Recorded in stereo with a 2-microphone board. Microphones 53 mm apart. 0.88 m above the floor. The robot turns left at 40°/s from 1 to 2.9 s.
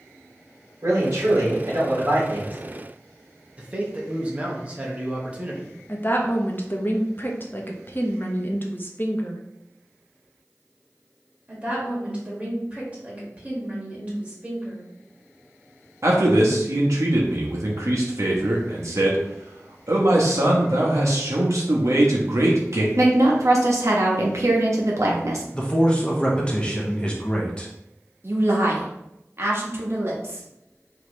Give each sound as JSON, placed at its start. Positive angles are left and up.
{"t": 0.8, "sound": "a man speaking", "azimuth_deg": -85, "distance_m": 2.5}
{"t": 3.6, "sound": "a man speaking", "side_deg": -25, "distance_m": 1.0}
{"t": 5.9, "sound": "a woman speaking", "side_deg": 40, "distance_m": 0.7}
{"t": 11.5, "sound": "a woman speaking", "side_deg": -25, "distance_m": 1.8}
{"t": 16.0, "sound": "a man speaking", "side_deg": -65, "distance_m": 0.9}
{"t": 23.0, "sound": "a woman speaking", "side_deg": -65, "distance_m": 1.1}
{"t": 25.5, "sound": "a man speaking", "side_deg": 20, "distance_m": 0.8}
{"t": 28.2, "sound": "a woman speaking", "side_deg": -50, "distance_m": 1.3}